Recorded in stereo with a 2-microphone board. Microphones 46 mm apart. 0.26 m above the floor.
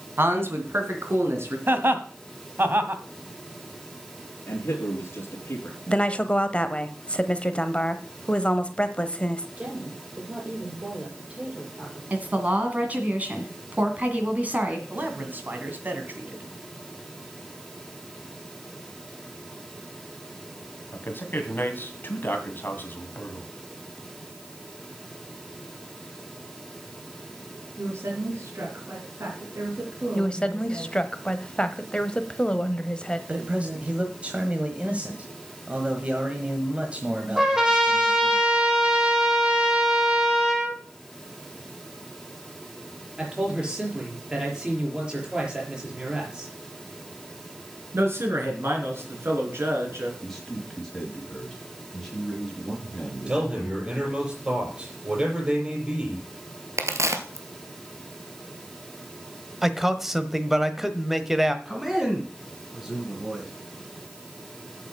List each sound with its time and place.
0.2 s a man speaking: 55° right (ahead or behind), 2.5 m; by 1.6 s 65° right (ahead or behind), 4 m
1.7 s laughter: 50° right (ahead or behind), 1.7 m
4.5 s a man speaking: 60° left (ahead or behind), 3.5 m
5.9 s a woman speaking: 25° left (ahead or behind), 1.0 m
9.6 s a woman speaking: 25° right (ahead or behind), 6 m
12.1 s a woman speaking: 35° right (ahead or behind), 1.9 m
14.9 s a man speaking: 40° right (ahead or behind), 2.5 m
20.9 s a man speaking: 45° left (ahead or behind), 2.5 m
27.8 s a woman speaking: 70° right (ahead or behind), 4.5 m
30.1 s a woman speaking: 20° left (ahead or behind), 1.0 m
33.3 s a man speaking: 25° right (ahead or behind), 1.6 m
37.4 s a trumpet: 15° right (ahead or behind), 3 m
43.2 s a man speaking: 20° right (ahead or behind), 5.5 m
47.9 s a man speaking: 60° right (ahead or behind), 4 m
50.2 s a man speaking: 5° left (ahead or behind), 3.5 m
53.3 s a man speaking: 20° right (ahead or behind), 6.5 m
56.8 s a crack: 80° right, 1.5 m
59.6 s a man speaking: 5° right (ahead or behind), 1.1 m
61.6 s a man speaking: 5° right (ahead or behind), 2.5 m